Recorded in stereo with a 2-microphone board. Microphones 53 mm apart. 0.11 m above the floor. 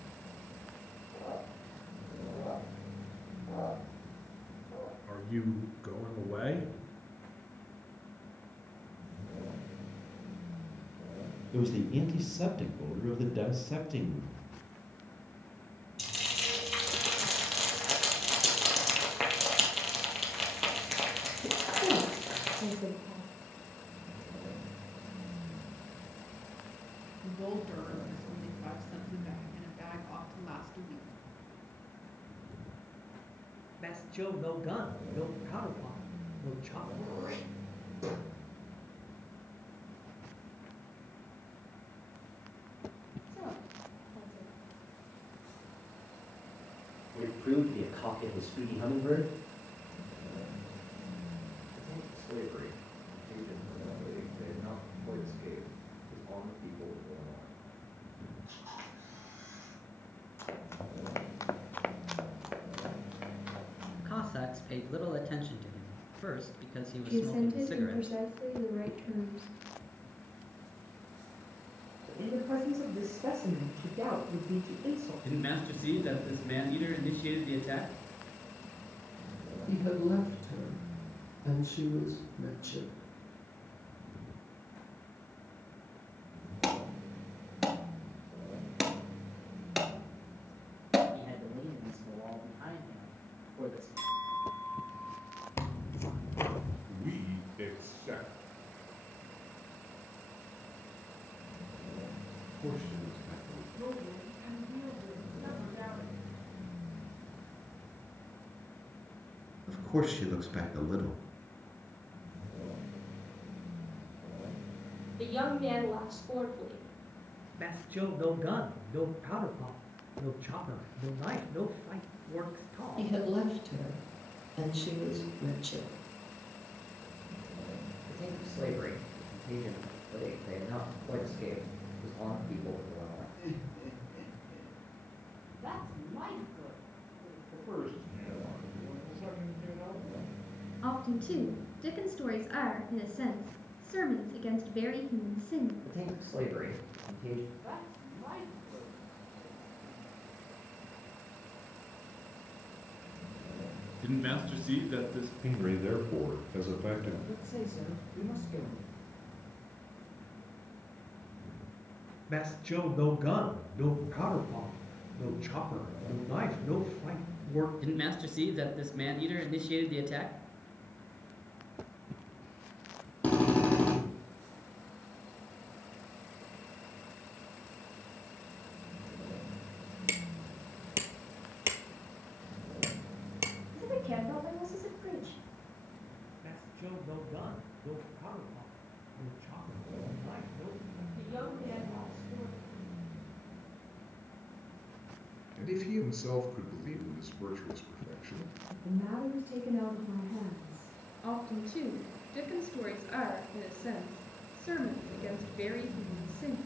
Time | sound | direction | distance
1.1 | a squeak | 50° left (ahead or behind) | 3.5 m
5.1 | a man speaking | 5° left (ahead or behind) | 1.3 m
11.5 | a man speaking | centre (ahead or behind) | 2.0 m
16.0 | frying | centre (ahead or behind) | 2.0 m
21.8 | a woman speaking | 45° right (ahead or behind) | 2 m
27.2 | a woman speaking | 5° left (ahead or behind) | 2.5 m
33.8 | a man speaking | 15° left (ahead or behind) | 1.6 m
37.0 | throat clearing | 70° right (ahead or behind) | 4 m
43.3 | a woman speaking | 35° left (ahead or behind) | 4 m
47.1 | a man speaking | 30° left (ahead or behind) | 3.5 m
51.8 | a man speaking | 55° right (ahead or behind) | 3 m
58.5 | a camera shutter | 45° right (ahead or behind) | 4 m
60.4 | running footsteps | 45° left (ahead or behind) | 1.8 m
64.0 | a man speaking | 20° left (ahead or behind) | 1.1 m
67.0 | a woman speaking | 25° right (ahead or behind) | 2 m
72.1 | a woman speaking | 55° right (ahead or behind) | 2 m
75.2 | a man speaking | 35° left (ahead or behind) | 1.9 m
79.7 | a woman speaking | 60° left (ahead or behind) | 3.5 m
86.6 | an alarm | 5° right (ahead or behind) | 1.2 m
91.1 | a man speaking | 50° right (ahead or behind) | 5 m
94.0 | a clink | 50° right (ahead or behind) | 3.5 m
95.6 | tearing paper | 55° left (ahead or behind) | 0.6 m
96.9 | a man speaking | 40° right (ahead or behind) | 2 m
102.3 | a man speaking | 5° left (ahead or behind) | 1.7 m
103.7 | a woman speaking | 60° right (ahead or behind) | 3.5 m
109.7 | a man speaking | 5° right (ahead or behind) | 1.7 m
115.2 | a woman speaking | 5° left (ahead or behind) | 3.5 m
117.6 | a man speaking | 35° right (ahead or behind) | 1.3 m
123.0 | a woman speaking | centre (ahead or behind) | 3 m
128.1 | a man speaking | centre (ahead or behind) | 1.8 m
133.4 | laughter | 40° left (ahead or behind) | 4.5 m
135.5 | a woman speaking | 25° right (ahead or behind) | 3.5 m
137.5 | a man speaking | 20° right (ahead or behind) | 3 m
140.8 | a woman speaking | 20° left (ahead or behind) | 1.2 m
145.8 | a man speaking | 30° right (ahead or behind) | 2 m
147.5 | a woman speaking | 35° right (ahead or behind) | 5 m
154.0 | a man speaking | 25° right (ahead or behind) | 1.4 m
155.4 | a man speaking | 30° right (ahead or behind) | 2.0 m
157.2 | a man speaking | 40° left (ahead or behind) | 3.5 m
162.3 | a man speaking | 15° left (ahead or behind) | 1.8 m
167.8 | a man speaking | 15° right (ahead or behind) | 1.3 m
173.2 | a drill | 25° left (ahead or behind) | 2.5 m
180.1 | hammering | 55° right (ahead or behind) | 0.7 m
183.8 | a woman speaking | 55° right (ahead or behind) | 5 m
186.4 | a man speaking | 50° right (ahead or behind) | 1.9 m
191.2 | a woman speaking | 35° right (ahead or behind) | 3.5 m
195.6 | a man speaking | 5° left (ahead or behind) | 1.7 m
198.7 | a woman speaking | 30° right (ahead or behind) | 2 m
201.2 | a woman speaking | 20° left (ahead or behind) | 1.7 m